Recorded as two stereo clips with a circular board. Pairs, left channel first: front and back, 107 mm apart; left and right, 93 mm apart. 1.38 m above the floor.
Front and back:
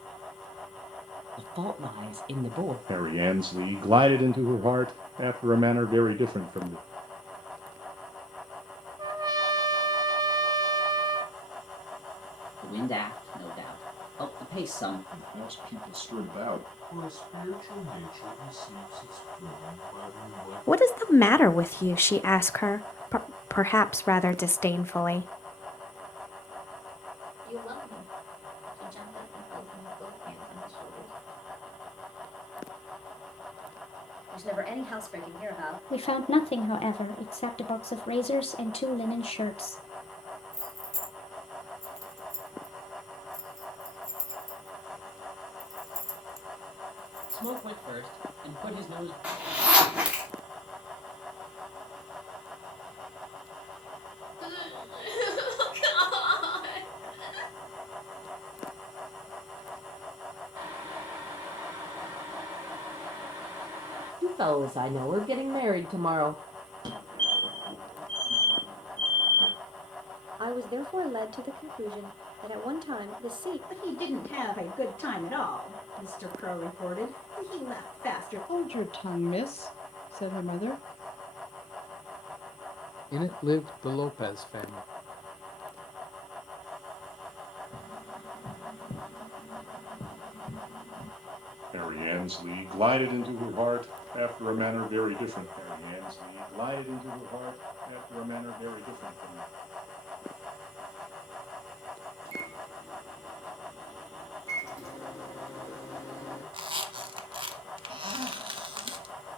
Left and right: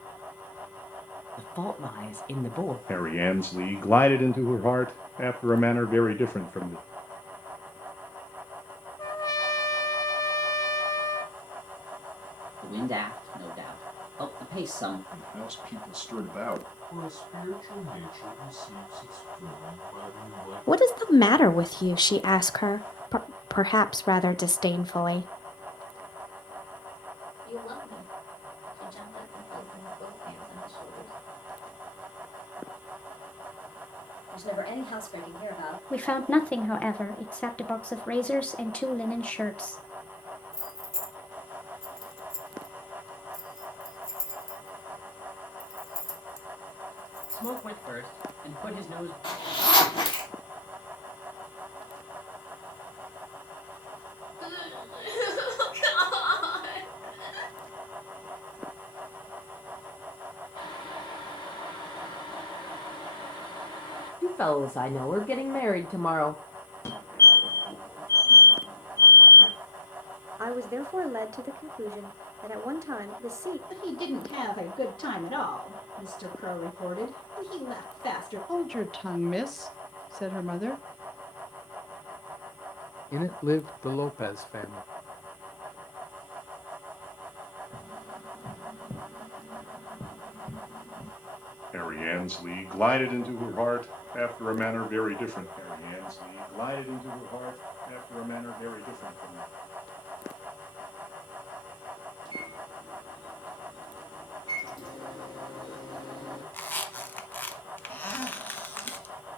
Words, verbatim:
The fault lies in the boy. Mary Annesley glided into her heart after a manner very different from this. The wind aft, no doubt, helped the pace some. And as people stirred about, for a spiritual nature receives its filling by the light. What is the matter with you? She asked her, per- perhaps rather disdainfully. You love me. She jumped up and put both hands on his shoulders. There's never any housebreaking here about. We found nothing, however, except a box of razors and two linen shirts. Smoke went first and put his nose back. You fellows I know are getting married tomorrow. I was therefore led to the conclusion that at one time the sea... But he didn't have a good time at all, Mister Crow reported. He left faster. Hold your tongue, miss, said her mother. In it lived the Lopez family. Mary Annesley glided into her heart after a manner very different. Mary Annesley glided into her heart after a manner very different from that.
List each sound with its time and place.
1.4 s a woman speaking: 155° left, 0.8 m
2.9 s a man speaking: 150° left, 0.6 m
9.0 s a trumpet: 135° left, 0.7 m
12.6 s a man speaking: 40° right, 1.9 m
15.1 s a man speaking: 170° right, 1.9 m
16.9 s a man speaking: 50° left, 5.5 m
20.7 s a woman speaking: 65° left, 0.5 m
27.4 s a woman speaking: 100° left, 5 m
34.3 s a woman speaking: 90° left, 2.5 m
35.9 s a woman speaking: 15° left, 1.1 m
40.5 s keys jangling: 130° left, 1.1 m
47.3 s a man speaking: 155° left, 2 m
49.2 s a zipper: 105° left, 2.5 m
54.4 s crying: 35° left, 4 m
60.5 s boiling: 115° left, 6.5 m
64.2 s a woman speaking: 155° left, 0.8 m
66.8 s a fire alarm: 145° left, 1.7 m
70.4 s a woman speaking: 145° right, 0.9 m
73.7 s a woman speaking: 70° left, 2.5 m
78.5 s a woman speaking: straight ahead, 1.1 m
83.1 s a man speaking: 35° left, 0.5 m
87.7 s tapping: 15° left, 2 m
91.7 s a man speaking: 165° left, 1.6 m
95.6 s a man speaking: 140° left, 2.5 m
102.2 s a microwave: 55° left, 1.9 m
106.5 s a squeak: 155° left, 0.8 m